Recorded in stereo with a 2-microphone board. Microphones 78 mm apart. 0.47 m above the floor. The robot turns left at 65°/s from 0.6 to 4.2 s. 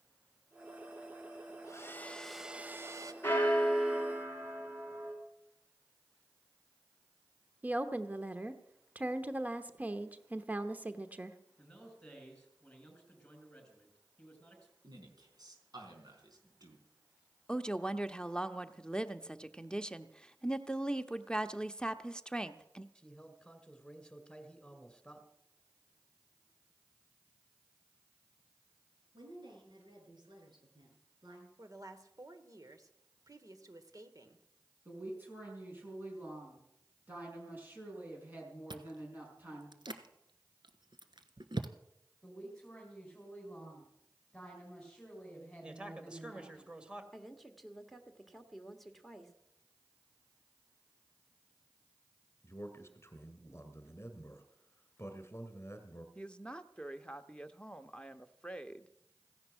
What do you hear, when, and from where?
1.6 s a hair dryer: 45° left, 0.9 m; by 3.1 s 50° right, 0.9 m
3.2 s a bell: 30° left, 3 m; by 5.2 s 30° right, 3 m
7.6 s a woman speaking: 20° right (ahead or behind), 0.9 m
11.6 s a man speaking: 10° left (ahead or behind), 5.5 m
14.8 s a man speaking: 60° right (ahead or behind), 4.5 m
17.5 s a woman speaking: 10° left (ahead or behind), 0.7 m
22.9 s a man speaking: 10° left (ahead or behind), 2 m
29.1 s a woman speaking: 80° right, 7 m
31.6 s a woman speaking: 50° right (ahead or behind), 1.5 m
34.9 s a woman speaking: 25° right (ahead or behind), 5 m
38.7 s chewing: 80° right, 1.1 m
42.2 s a woman speaking: 5° left (ahead or behind), 4 m
45.6 s a man speaking: 15° right (ahead or behind), 2 m
47.1 s a woman speaking: centre (ahead or behind), 1.5 m
52.4 s a man speaking: 35° left (ahead or behind), 1.8 m
56.1 s a woman speaking: 15° left (ahead or behind), 0.8 m